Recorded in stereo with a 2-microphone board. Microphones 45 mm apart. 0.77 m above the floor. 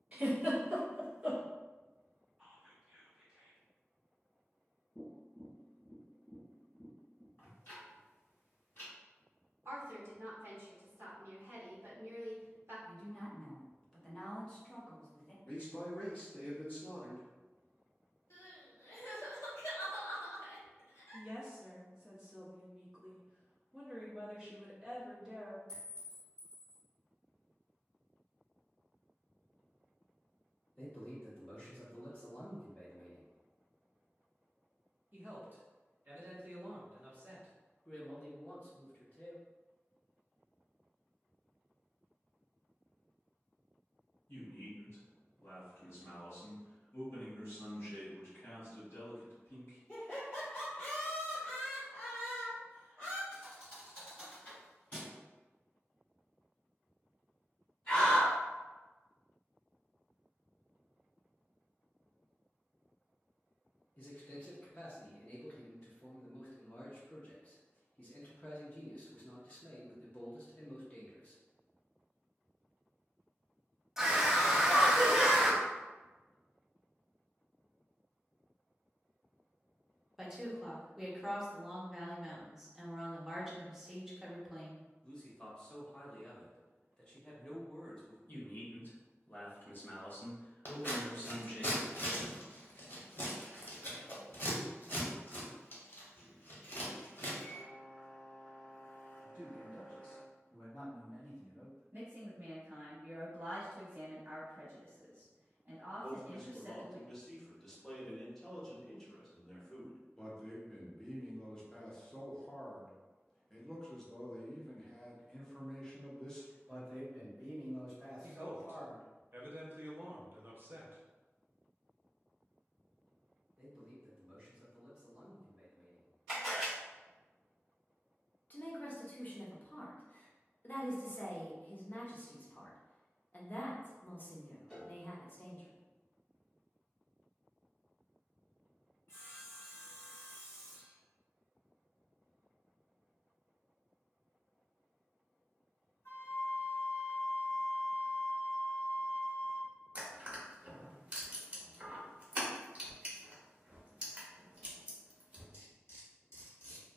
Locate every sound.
0.1 s a giggle: 35° right (ahead or behind), 1.1 m
2.4 s whispering: 15° right (ahead or behind), 1.3 m
5.0 s tapping: 50° left (ahead or behind), 1.0 m
7.4 s ticking: 45° left (ahead or behind), 1.2 m
9.7 s a woman speaking: 60° right (ahead or behind), 0.9 m
12.8 s a woman speaking: 15° left (ahead or behind), 0.7 m
15.4 s a man speaking: 35° left (ahead or behind), 0.8 m
18.3 s crying: 75° left (ahead or behind), 0.8 m
21.1 s a woman speaking: 10° right (ahead or behind), 1.0 m
25.7 s a clink: 20° left (ahead or behind), 1.3 m
30.8 s a man speaking: 25° left (ahead or behind), 1.6 m
35.1 s a man speaking: 45° right (ahead or behind), 0.9 m
37.9 s a man speaking: 30° left (ahead or behind), 0.5 m
44.3 s a man speaking: 60° left (ahead or behind), 1.0 m
49.9 s laughter: 20° left (ahead or behind), 1.7 m
53.3 s a thud: 25° left (ahead or behind), 1.5 m
57.9 s a scream: 25° left (ahead or behind), 1.1 m
64.0 s a man speaking: 30° left (ahead or behind), 0.5 m
74.0 s a scream: 10° right (ahead or behind), 0.5 m
80.2 s a woman speaking: 5° right (ahead or behind), 0.7 m
85.0 s a man speaking: 15° left (ahead or behind), 0.6 m
88.3 s a man speaking: 40° left (ahead or behind), 0.7 m
90.7 s scissors: 50° left (ahead or behind), 0.7 m
97.4 s a microwave: 50° left (ahead or behind), 0.7 m
99.2 s a man speaking: 20° left (ahead or behind), 1.2 m
101.9 s a woman speaking: 55° right (ahead or behind), 0.9 m
106.0 s a man speaking: 5° left (ahead or behind), 0.9 m
110.2 s a man speaking: 15° left (ahead or behind), 0.6 m
116.7 s a man speaking: 5° left (ahead or behind), 1.5 m
118.2 s a man speaking: 50° right (ahead or behind), 0.6 m
123.6 s a man speaking: 20° right (ahead or behind), 1.1 m
126.3 s a camera shutter: 5° right (ahead or behind), 1.4 m
128.5 s a woman speaking: 40° left (ahead or behind), 0.6 m
134.7 s a piano: 15° left (ahead or behind), 0.6 m
139.1 s sawing: 65° left (ahead or behind), 0.6 m
146.1 s a flute: 55° left (ahead or behind), 0.6 m
149.9 s crushing: 30° right (ahead or behind), 0.6 m
155.5 s cutlery clinking: 55° left (ahead or behind), 1.2 m